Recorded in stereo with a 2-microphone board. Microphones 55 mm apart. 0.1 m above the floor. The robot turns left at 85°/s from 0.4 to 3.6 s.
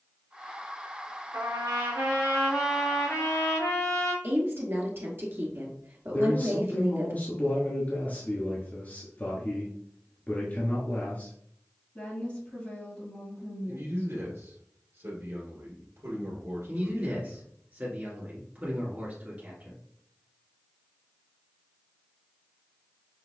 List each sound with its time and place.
1.3 s a trumpet: 85° right, 1.7 m; by 4.1 s 85° left, 1.7 m
4.2 s a woman speaking: 45° right (ahead or behind), 1.5 m
6.1 s a man speaking: 30° left (ahead or behind), 1.3 m
11.9 s a woman speaking: 30° left (ahead or behind), 2.5 m
13.7 s a man speaking: 45° right (ahead or behind), 1.7 m
16.7 s a man speaking: 25° right (ahead or behind), 1.8 m